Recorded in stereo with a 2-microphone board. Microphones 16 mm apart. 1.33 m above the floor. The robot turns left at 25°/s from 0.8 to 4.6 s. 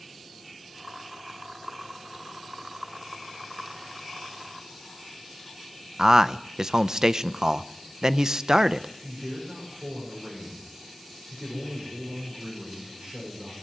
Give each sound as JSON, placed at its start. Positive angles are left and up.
{"t": 6.0, "sound": "a man speaking", "side_deg": -30, "distance_m": 0.5}
{"t": 9.0, "sound": "a man speaking", "side_deg": -45, "distance_m": 5.0}